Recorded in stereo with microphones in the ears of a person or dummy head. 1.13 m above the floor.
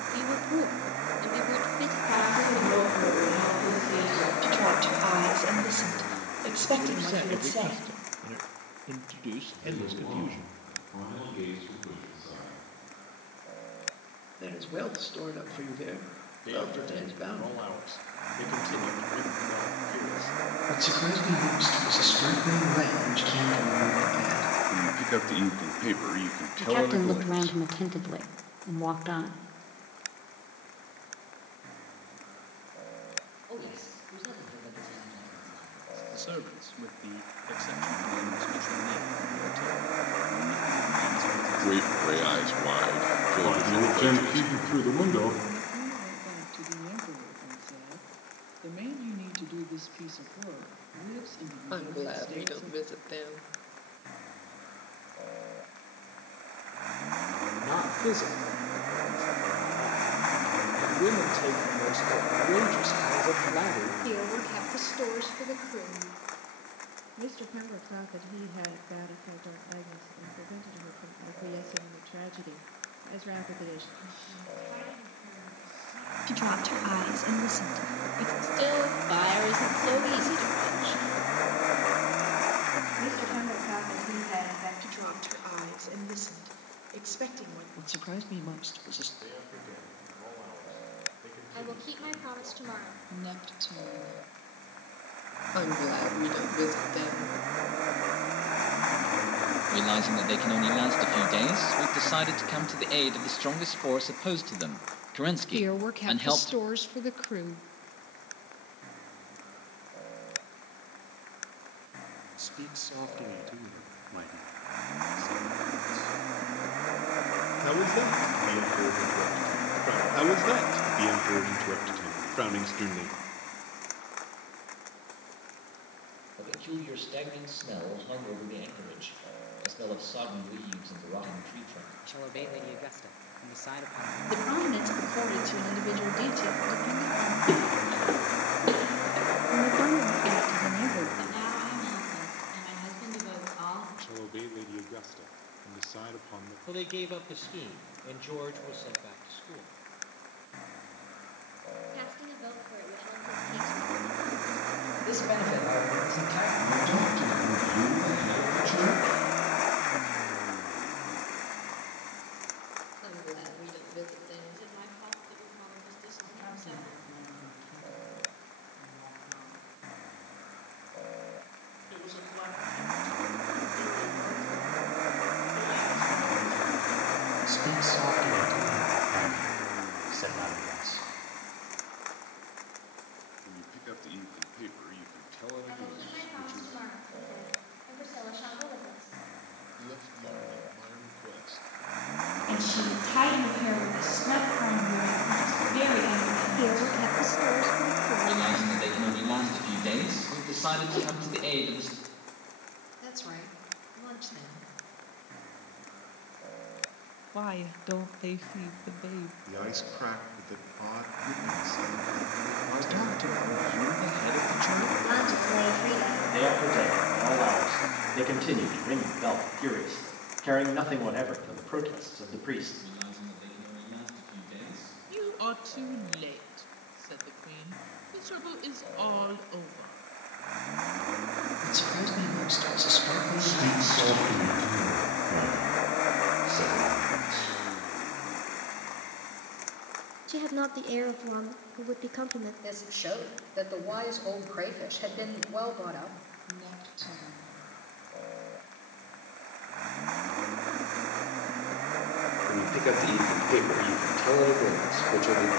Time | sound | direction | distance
0.1 | a woman speaking | 45° right (ahead or behind) | 0.7 m
2.1 | a woman speaking | 85° left | 8.5 m
4.4 | a woman speaking | 25° right (ahead or behind) | 3 m
6.8 | a man speaking | 45° right (ahead or behind) | 0.5 m
9.5 | a man speaking | 80° left | 8.5 m
14.4 | a man speaking | 5° left (ahead or behind) | 3.5 m
16.4 | a man speaking | 75° left (ahead or behind) | 3 m
20.7 | a man speaking | 5° right (ahead or behind) | 8 m
24.7 | a man speaking | 15° left (ahead or behind) | 1.1 m
26.6 | a woman speaking | 5° right (ahead or behind) | 0.9 m
33.5 | a man speaking | 35° right (ahead or behind) | 7 m
36.1 | a man speaking | 75° right (ahead or behind) | 0.9 m
41.6 | a man speaking | 10° left (ahead or behind) | 0.6 m
43.4 | a man speaking | 20° left (ahead or behind) | 3 m
45.4 | a woman speaking | 40° right (ahead or behind) | 1.5 m
51.7 | a woman speaking | 15° left (ahead or behind) | 1.1 m
57.6 | a man speaking | 40° left (ahead or behind) | 1.4 m
64.0 | a woman speaking | 20° left (ahead or behind) | 2 m
67.2 | a woman speaking | 65° right (ahead or behind) | 0.7 m
74.0 | a woman speaking | 45° right (ahead or behind) | 9 m
76.3 | a woman speaking | 80° right | 1.2 m
78.4 | a woman speaking | 30° right (ahead or behind) | 0.9 m
83.0 | a woman speaking | 20° right (ahead or behind) | 6.5 m
84.8 | a woman speaking | 65° right (ahead or behind) | 2 m
87.8 | a man speaking | 30° left (ahead or behind) | 1.0 m
89.2 | a man speaking | 20° right (ahead or behind) | 4 m
91.5 | a woman speaking | 20° right (ahead or behind) | 1.8 m
93.1 | a woman speaking | 25° right (ahead or behind) | 1.3 m
95.5 | a woman speaking | 90° left | 1.4 m
99.7 | a man speaking | 5° left (ahead or behind) | 0.6 m
105.5 | a woman speaking | 45° left (ahead or behind) | 0.6 m
112.4 | a man speaking | 70° right (ahead or behind) | 1.0 m
117.6 | a man speaking | 70° left (ahead or behind) | 1.5 m
120.1 | a man speaking | centre (ahead or behind) | 0.8 m
126.4 | a man speaking | 45° right (ahead or behind) | 4 m
132.0 | a man speaking | 55° left (ahead or behind) | 1.0 m
134.3 | a woman speaking | 40° left (ahead or behind) | 2.5 m
137.5 | footsteps | 10° left (ahead or behind) | 2.5 m
139.5 | a woman speaking | 20° right (ahead or behind) | 1.4 m
141.2 | a woman speaking | 40° left (ahead or behind) | 4 m
143.9 | a man speaking | 30° left (ahead or behind) | 0.7 m
146.7 | a man speaking | 10° left (ahead or behind) | 1.3 m
151.9 | a woman speaking | 50° right (ahead or behind) | 2 m
155.1 | a man speaking | 50° left (ahead or behind) | 3 m
156.6 | a man speaking | 85° right | 5.5 m
163.0 | a woman speaking | 45° left (ahead or behind) | 5 m
164.5 | a woman speaking | 45° right (ahead or behind) | 3.5 m
166.2 | a woman speaking | 80° left | 8 m
171.9 | a woman speaking | 75° left (ahead or behind) | 6.5 m
177.5 | a man speaking | 15° right (ahead or behind) | 3 m
183.4 | a man speaking | 75° left (ahead or behind) | 1.5 m
185.7 | a woman speaking | 20° left (ahead or behind) | 6.5 m
189.8 | a man speaking | 25° right (ahead or behind) | 1.9 m
192.5 | a woman speaking | 35° left (ahead or behind) | 6.5 m
196.6 | a woman speaking | 50° left (ahead or behind) | 1.0 m
198.2 | a man speaking | 10° right (ahead or behind) | 9.5 m
200.9 | a whoosh | 20° left (ahead or behind) | 0.8 m
203.0 | a woman speaking | 65° left (ahead or behind) | 4 m
207.3 | a woman speaking | 85° left | 0.6 m
209.5 | a man speaking | 80° right | 1.8 m
212.7 | a man speaking | 70° right (ahead or behind) | 1.1 m
215.0 | a woman speaking | 85° left | 2.0 m
216.3 | a man speaking | 5° right (ahead or behind) | 6.5 m
222.8 | a man speaking | 90° right | 4.5 m
225.1 | a woman speaking | 75° right (ahead or behind) | 0.9 m
231.6 | a man speaking | 60° left (ahead or behind) | 6 m
233.4 | a man speaking | 60° right (ahead or behind) | 3 m
240.3 | a woman speaking | 55° right (ahead or behind) | 0.8 m
242.6 | a woman speaking | 15° right (ahead or behind) | 2.5 m
246.5 | a woman speaking | 25° right (ahead or behind) | 2.5 m
252.5 | a man speaking | 55° left (ahead or behind) | 2.5 m